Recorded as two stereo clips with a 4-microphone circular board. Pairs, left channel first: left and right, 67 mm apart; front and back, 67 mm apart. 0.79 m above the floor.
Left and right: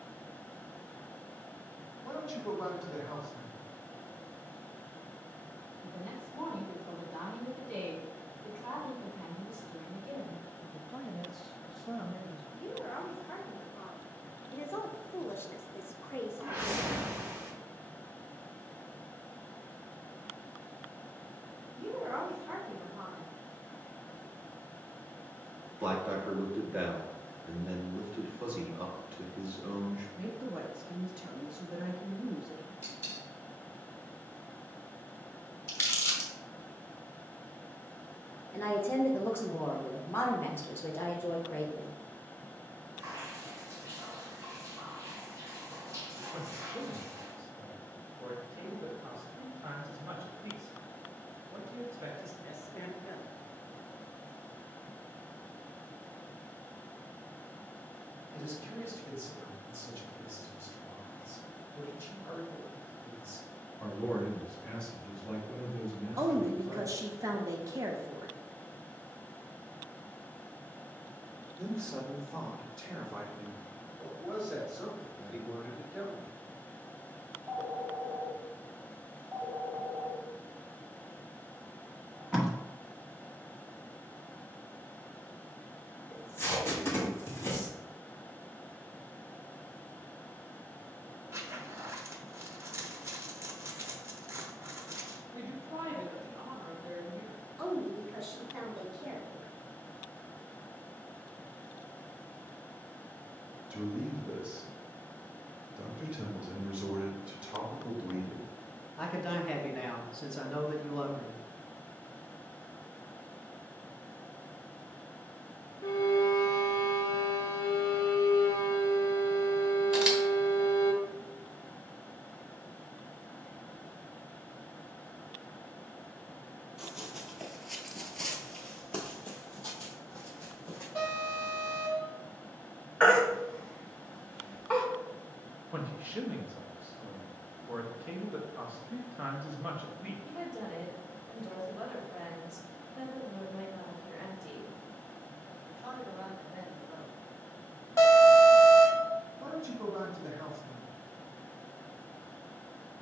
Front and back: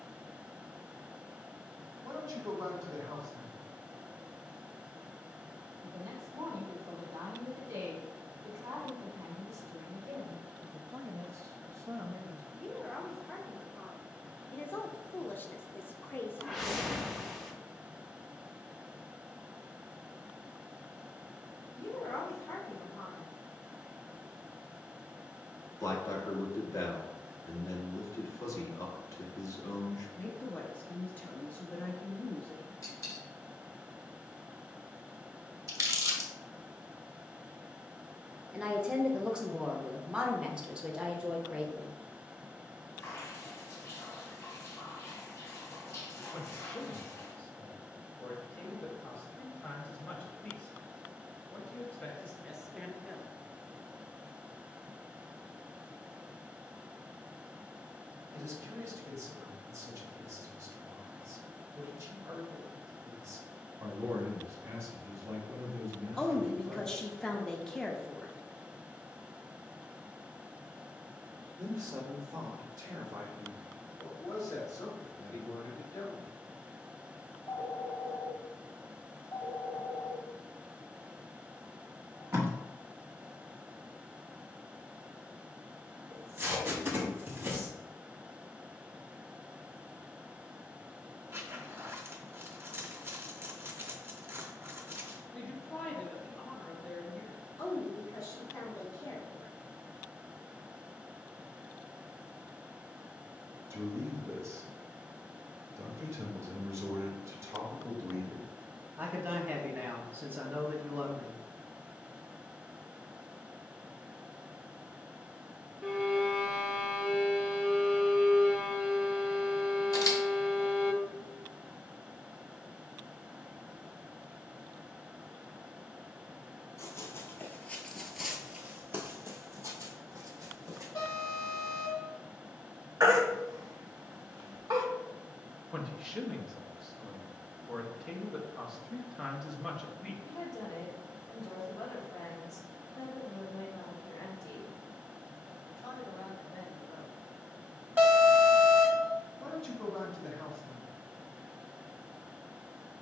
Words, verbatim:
Why don't you go round to their house now? The next morning, before the dawning of the day, the traveling companion was stirring again. The finest son is. You are always harping upon it. It is all foolishness, this crazy. You are always harping upon it. Black Doctor looked at Val, and then lifted Fuzzy up to his own. Make the white skins tell me so that I can use it. And I attended the Luxembourg with modern masters, which I enjoyed greatly. For a table that costs three times as much a piece, what do you expect is S and M? It is curious to consider in such a case as Mister Barnes, what a cheap article it is. Our Lord in this passage is like one of those men. Only because she found they cared for it. Then a sudden thought terrified him. What was that something that he wanted to tell me? To relieve this, Doctor Templeton resorted to topical breathing. I can die happy now, since I know that you love me. Twenty shillings, I exclaimed, for a table that costs three times as much a week. I had done it, and doors of other friends, that the room might not appear empty. I trotted around the bed below. Why don't you go round to the house now?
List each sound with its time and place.
2.0 s a man speaking: 175° left, 2 m
5.8 s a woman speaking: 155° left, 2 m
10.6 s a man speaking: 175° left, 0.6 m
12.5 s a woman speaking: 90° left, 0.7 m
14.5 s a woman speaking: 50° left, 0.6 m
16.4 s a whoosh: 95° right, 0.8 m
21.7 s a woman speaking: 20° right, 2 m
25.8 s a man speaking: 25° right, 1.2 m
30.2 s a woman speaking: 35° right, 1.0 m
32.8 s a dropped coin: 35° right, 2.5 m
35.7 s crumpling: 140° left, 1.0 m
38.5 s a woman speaking: 115° left, 0.8 m
43.0 s dripping: 45° right, 2 m
46.3 s a man speaking: 60° right, 1.5 m
52.4 s a man speaking: 100° left, 0.7 m
58.3 s a man speaking: 150° left, 1.7 m
63.8 s a man speaking: 165° left, 1.3 m
66.2 s a woman speaking: 80° right, 0.8 m
71.6 s a man speaking: 165° left, 1.7 m
74.0 s a man speaking: 10° right, 2.0 m
77.5 s a phone ringing: 15° right, 2 m
82.3 s tape being pulled: 170° right, 1.0 m
86.1 s tape being pulled: 135° left, 1.6 m
91.3 s a zipper: 130° right, 0.7 m
95.3 s a woman speaking: 75° right, 1.4 m
97.6 s a woman speaking: 5° right, 2.5 m
103.7 s a man speaking: 155° right, 1.2 m
109.0 s a man speaking: 155° left, 0.8 m
115.8 s a violin: 100° left, 0.6 m
119.9 s a camera shutter: 10° right, 0.9 m
126.8 s running footsteps: 10° right, 1.1 m; by 130.8 s 155° left, 1.9 m
130.9 s an alarm: 20° right, 2.5 m
133.0 s a baby crying: 160° left, 0.8 m
135.7 s a man speaking: 110° right, 0.8 m
140.2 s a woman speaking: 10° right, 1.7 m
145.7 s a man speaking: 20° right, 2.0 m
148.0 s an alarm: 125° left, 1.2 m
149.4 s a man speaking: 80° right, 1.4 m